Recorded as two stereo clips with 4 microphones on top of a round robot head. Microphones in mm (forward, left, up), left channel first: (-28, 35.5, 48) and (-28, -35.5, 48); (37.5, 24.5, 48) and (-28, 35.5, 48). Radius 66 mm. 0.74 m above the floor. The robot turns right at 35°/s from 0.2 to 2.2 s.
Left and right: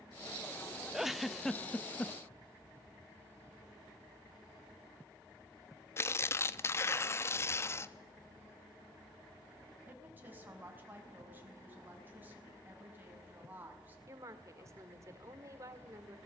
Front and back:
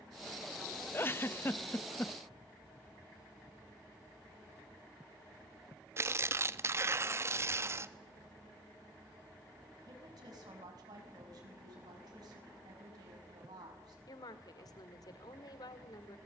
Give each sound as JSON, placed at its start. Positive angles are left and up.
{"t": 0.9, "sound": "a giggle", "azimuth_deg": -10, "distance_m": 0.7}
{"t": 6.0, "sound": "tearing paper", "azimuth_deg": 135, "distance_m": 1.2}
{"t": 9.9, "sound": "a woman speaking", "azimuth_deg": -155, "distance_m": 6.5}
{"t": 14.1, "sound": "a woman speaking", "azimuth_deg": -40, "distance_m": 2.5}